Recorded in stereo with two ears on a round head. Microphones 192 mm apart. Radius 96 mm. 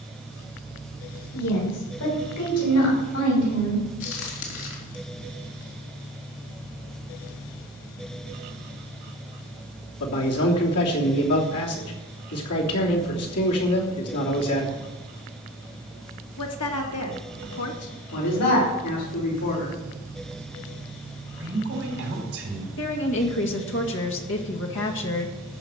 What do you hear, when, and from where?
1.3 s a woman speaking: 85° left, 5 m; by 3.9 s 75° left (ahead or behind), 5.5 m
4.0 s a crack: 65° left (ahead or behind), 3.5 m
10.0 s a man speaking: 80° left, 3 m
16.4 s a woman speaking: 80° left, 2.5 m
18.1 s a man speaking: 90° left, 4 m
21.4 s a woman speaking: 60° right (ahead or behind), 5.5 m
22.8 s a woman speaking: 65° left (ahead or behind), 2.0 m